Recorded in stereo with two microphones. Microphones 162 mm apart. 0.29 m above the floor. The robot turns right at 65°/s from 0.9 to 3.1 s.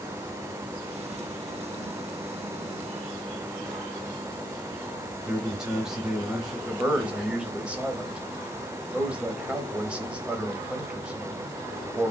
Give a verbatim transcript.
thirty times today left. The birds are usually silent. Those that have voices utter a plaintive song, or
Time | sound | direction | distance
5.3 | a man speaking | 5° right (ahead or behind) | 1.2 m
6.7 | a man speaking | 5° right (ahead or behind) | 1.0 m